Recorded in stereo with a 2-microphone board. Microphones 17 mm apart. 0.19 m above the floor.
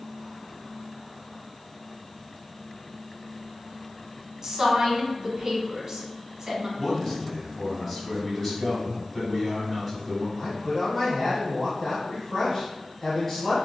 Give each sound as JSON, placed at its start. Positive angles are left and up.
{"t": 4.4, "sound": "a woman speaking", "side_deg": -20, "distance_m": 1.2}
{"t": 6.8, "sound": "a man speaking", "side_deg": 10, "distance_m": 1.1}
{"t": 10.4, "sound": "a man speaking", "side_deg": 5, "distance_m": 1.3}